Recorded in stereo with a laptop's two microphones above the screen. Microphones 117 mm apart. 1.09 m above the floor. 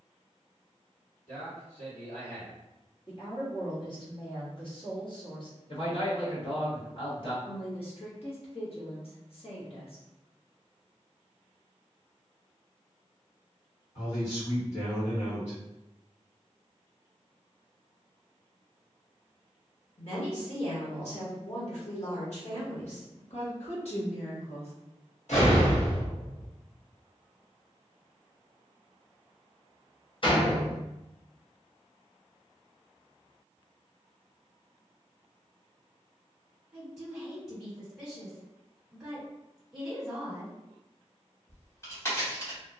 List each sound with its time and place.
1.3 s a man speaking: 75° left (ahead or behind), 1.7 m
3.1 s a woman speaking: 45° left (ahead or behind), 1.2 m
5.7 s a man speaking: 50° left (ahead or behind), 1.2 m
7.4 s a woman speaking: 55° left (ahead or behind), 0.9 m
13.9 s a man speaking: 85° left, 1.7 m
20.0 s a woman speaking: 70° left (ahead or behind), 1.7 m
23.3 s a woman speaking: 65° left (ahead or behind), 1.3 m
25.3 s an explosion: 75° left (ahead or behind), 1.0 m
30.2 s a door slam: 45° left (ahead or behind), 0.6 m
36.7 s a woman speaking: 5° right (ahead or behind), 1.2 m
41.5 s a crack: 25° left (ahead or behind), 1.2 m